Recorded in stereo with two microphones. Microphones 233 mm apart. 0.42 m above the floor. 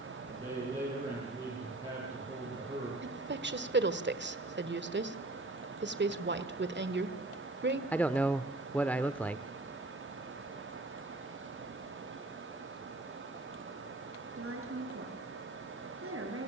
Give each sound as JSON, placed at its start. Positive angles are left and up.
{"t": 0.2, "sound": "a man speaking", "side_deg": -20, "distance_m": 9.5}
{"t": 3.0, "sound": "a woman speaking", "side_deg": -45, "distance_m": 1.6}
{"t": 7.9, "sound": "a man speaking", "side_deg": 5, "distance_m": 0.8}
{"t": 14.4, "sound": "a woman speaking", "side_deg": -60, "distance_m": 6.0}